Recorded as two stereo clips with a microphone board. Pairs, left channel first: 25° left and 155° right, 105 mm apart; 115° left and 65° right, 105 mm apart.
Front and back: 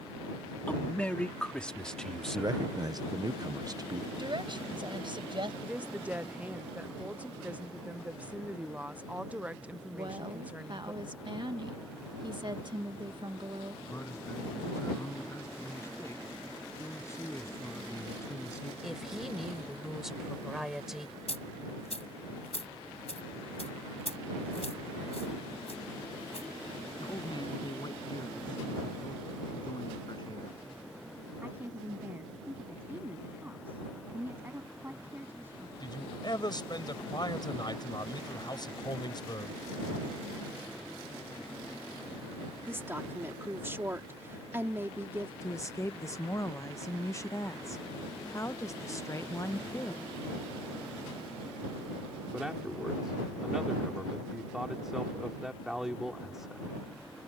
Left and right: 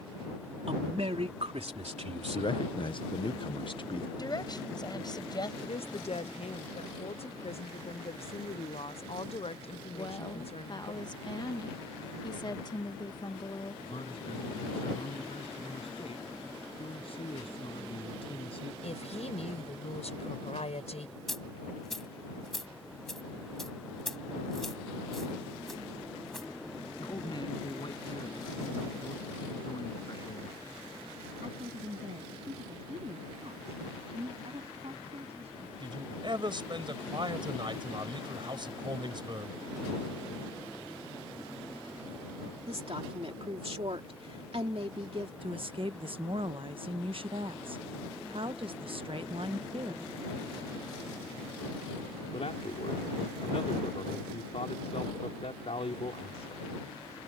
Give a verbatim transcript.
A Merry Christmas to you, sir. You recognize the newcomers to be... Directions and suggest... It is the dead moon that holds it doesn't within the vicinity laws all direct information well, concerning... Well, that was Annie, he said timidly from below. If he knew the rules of propriety... Ever spend a quieter night in our little house at Coningsburg? This document proves short, and may be given to escape this moralizing. You should ask, how does the straight line fit? But afterwards, another river made you thought itself of that valuable asset.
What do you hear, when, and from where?
0.7 s a man speaking: 55° right; by 2.7 s 65° right
2.3 s a man speaking: 150° left
4.2 s a woman speaking: 160° left
5.6 s a woman speaking: 125° left
9.9 s a woman speaking: 160° left
13.8 s a man speaking: 85° left
18.8 s a woman speaking: 115° left
21.3 s a dropped coin: 25° left
27.0 s a man speaking: 65° left
31.4 s a woman speaking: 85° right
35.8 s a man speaking: 25° right
42.7 s a woman speaking: 90° right
45.4 s a woman speaking: 40° right
52.3 s a man speaking: 115° left